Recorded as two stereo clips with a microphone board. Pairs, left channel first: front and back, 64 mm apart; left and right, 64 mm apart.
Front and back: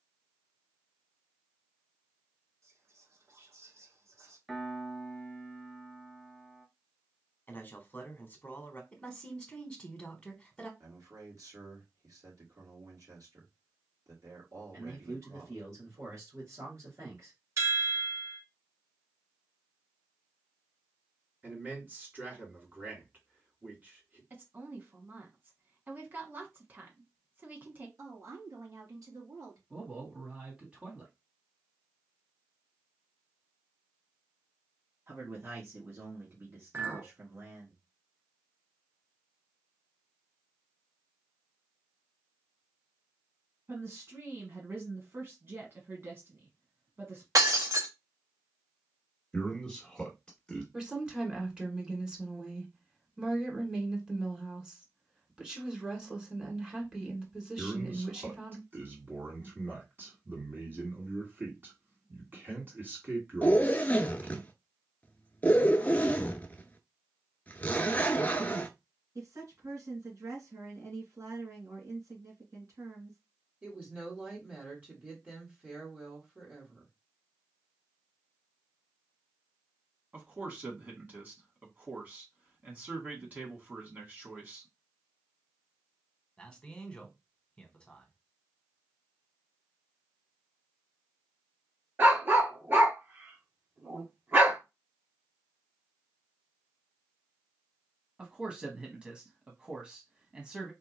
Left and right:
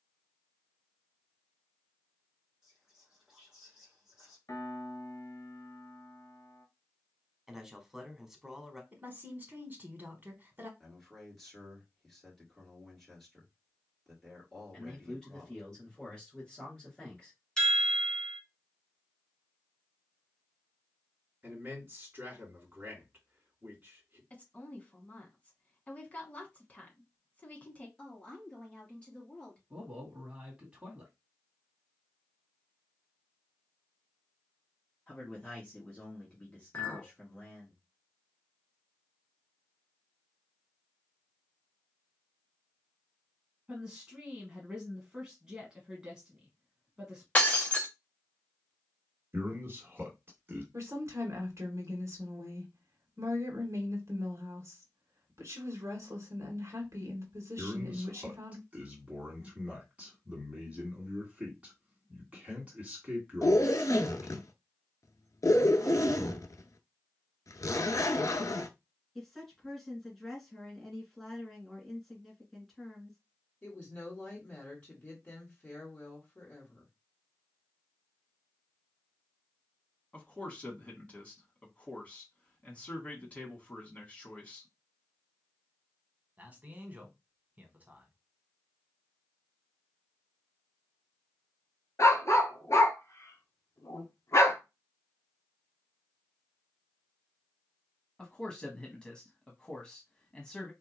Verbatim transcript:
And I shall flutter and sprawl around. It must seem strange to you, Doctor, that I I'm afraid, sir, he said to Colonel Winchester, that they're And they already a flew to the problem. fields and forests with songs of thanks. An immense stratum of granite, which It's only four miles, and we've got lots of time, so we can take. Oh, I'm going out into the world. Bobo arrived at twilight. Covered with ice, it was only to be distinguished from land. From the stream had risen the first jet of her destiny, but the You're in this hut. For some time after McGinnis went away, Margaret remained at the mill house, but she was restless and unhappy in the position in, in which she found herself. Is born tonight, the maiden of your fate. You can't escape your... If such persons address her in any flattering or insignificant terms, it was no light matter to bid them farewell forever. Of course, said the hypnotist, of course, and surveyed the table for his next choice. That's the angel, he emphasized. Of course, said the hypnotist, of course, and surveyed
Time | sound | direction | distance
2.6 | whispering | 170° right | 2.5 m
4.5 | a piano | 90° left | 1.0 m
7.5 | a man speaking | 10° right | 1.1 m
8.9 | a woman speaking | 65° right | 1.1 m
10.8 | a man speaking | 175° left | 3 m
14.7 | a man speaking | 170° left | 3 m
17.6 | a chime | 165° left | 2.5 m
21.4 | a man speaking | 135° right | 2 m
24.3 | a woman speaking | 145° left | 1.4 m
28.0 | a woman speaking | 160° left | 3 m
29.7 | a man speaking | 140° right | 1.6 m
35.1 | a man speaking | 155° left | 1.9 m
36.7 | a clink | 135° left | 1.3 m
43.7 | a woman speaking | 160° right | 1.3 m
47.4 | breaking glass | 155° left | 0.9 m
49.3 | a man speaking | 75° right | 2.0 m
50.7 | a woman speaking | 105° right | 1.8 m
57.6 | a man speaking | 145° right | 2 m
63.4 | a zipper | 65° left | 0.6 m
69.2 | a woman speaking | 175° left | 2 m
73.6 | a woman speaking | 135° left | 1.8 m
80.1 | a man speaking | 145° left | 1.6 m
86.4 | a man speaking | 60° right | 1.2 m
92.0 | a dog barking | 125° left | 1.2 m
98.2 | a man speaking | 140° left | 1.0 m